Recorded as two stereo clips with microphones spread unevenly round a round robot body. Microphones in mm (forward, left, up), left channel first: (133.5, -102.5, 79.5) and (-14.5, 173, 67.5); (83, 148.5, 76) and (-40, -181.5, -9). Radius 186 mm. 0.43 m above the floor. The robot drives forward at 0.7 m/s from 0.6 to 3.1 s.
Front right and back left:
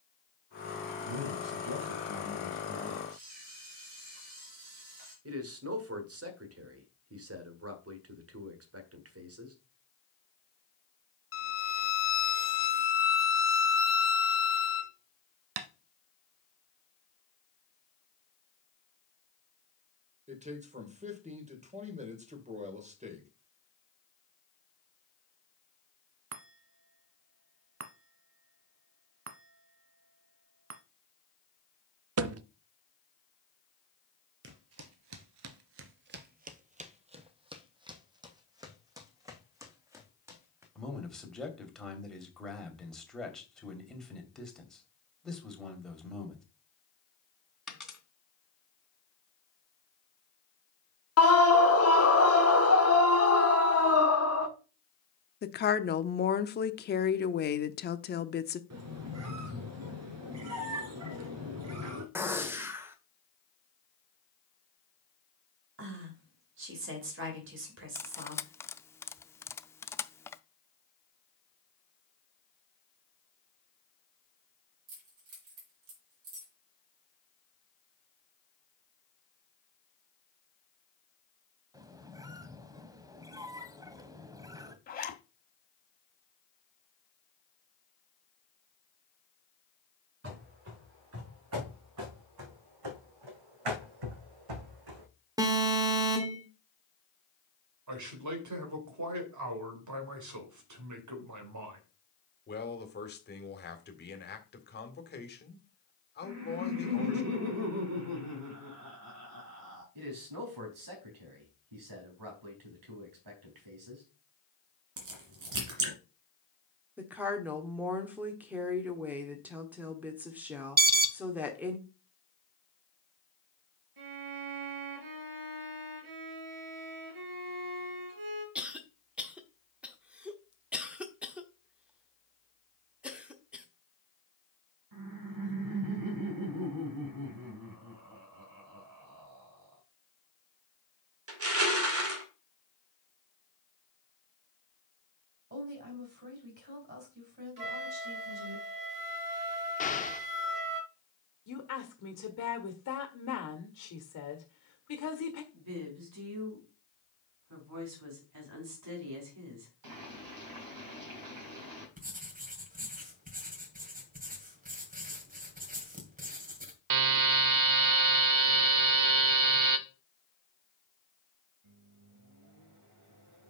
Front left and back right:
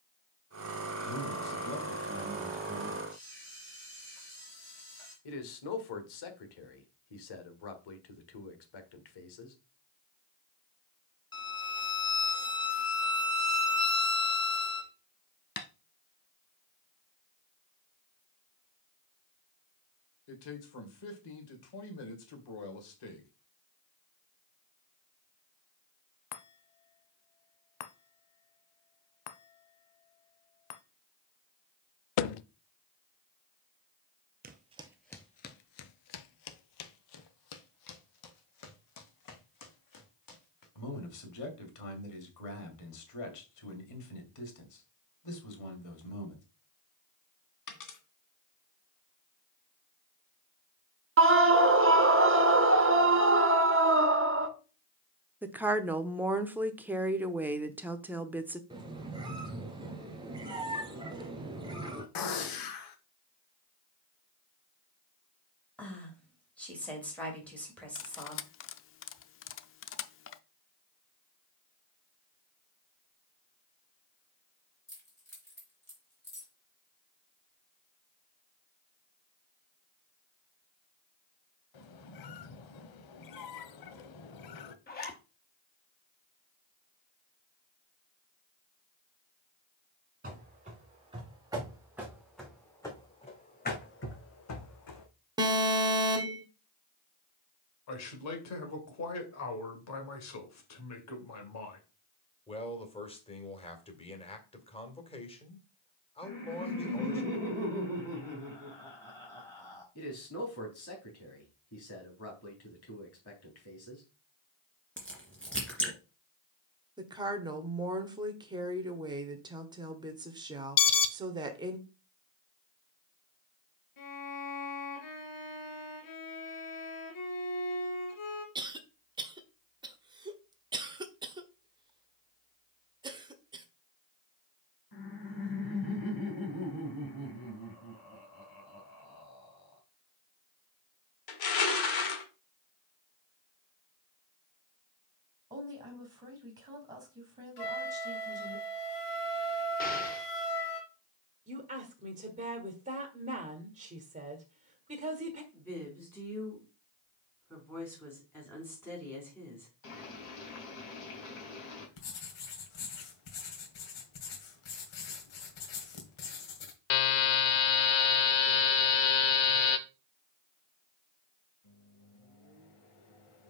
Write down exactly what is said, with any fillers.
It is Snowford's secretary, he said abruptly to the two expectant faces. It takes from fifteen to twenty minutes to broil a steak. A moment of subjective time that is grabbed and stretched to an infinite distance. This was one of those moments. The cardinal mournfully carried away the telltale bits of... Ah, she said, striving to suppress a sob. I should like to have a quiet hour by myself to make up my mind. Well, the first thing will have to be an act of convocation, outlawing the ownership. It is Snowford's secretary, he said abruptly to the two expectant faces. The cardinal mournfully carried away the telltale bits of shell so that in... Only I'm afraid we can't ask your friend the Archdeacon to... You ask me to bear with that man, she said, because he... Bibbs, do you... Her voice was as unsteady as his.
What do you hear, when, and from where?
1.0 s a man speaking: 120° left, 1.9 m; by 3.0 s 145° left, 3 m
3.1 s a camera shutter: 155° left, 3.5 m
5.2 s a man speaking: 85° left, 1.6 m
11.3 s a violin: 10° right, 1.3 m
15.6 s tapping: 130° left, 0.8 m
20.3 s a man speaking: 55° left, 2.5 m
26.3 s a chime: 70° left, 0.9 m
32.2 s a thud: 70° left, 0.5 m
34.4 s footsteps: 175° left, 0.7 m; by 40.6 s 35° left, 3 m
40.8 s a man speaking: 25° left, 2.5 m
47.7 s a dropped coin: 30° left, 2.5 m
51.2 s a scream: 90° right, 1.0 m
55.4 s a woman speaking: 65° right, 0.7 m
58.7 s a squeak: 170° left, 1.0 m
62.1 s a gunshot: 35° left, 1.4 m
65.8 s a woman speaking: 165° left, 2.5 m
68.0 s cutlery clinking: 20° left, 0.6 m
74.9 s keys jangling: 155° left, 3.5 m
81.7 s a squeak: 40° left, 0.8 m
84.9 s a zipper: straight ahead, 1.4 m
90.2 s running footsteps: straight behind, 3 m; by 95.1 s 105° left, 1.8 m
95.4 s an alarm: 170° right, 1.3 m
97.9 s a man speaking: 120° left, 2.5 m
102.5 s a man speaking: 10° right, 1.9 m
106.2 s laughter: 155° left, 3.5 m
110.0 s a man speaking: 125° left, 3.5 m
115.0 s a crack: 155° left, 2 m
117.0 s a woman speaking: 165° right, 1.3 m
120.8 s an alarm: 75° left, 0.7 m
124.0 s a violin: 105° left, 2.5 m
128.6 s a cough: 160° right, 1.1 m
134.9 s laughter: 105° left, 2.5 m
141.3 s crushing: 95° left, 2 m
145.5 s a woman speaking: 175° left, 3 m
147.6 s a flute: 95° left, 4.5 m
149.8 s an explosion: 5° right, 1.0 m
151.5 s a woman speaking: 50° right, 1.4 m
155.5 s a woman speaking: 155° left, 4 m
159.8 s boiling: 110° left, 4 m
162.0 s writing: 55° left, 2 m
166.9 s a buzzer: 95° left, 0.7 m
171.6 s a microwave: 95° left, 1.9 m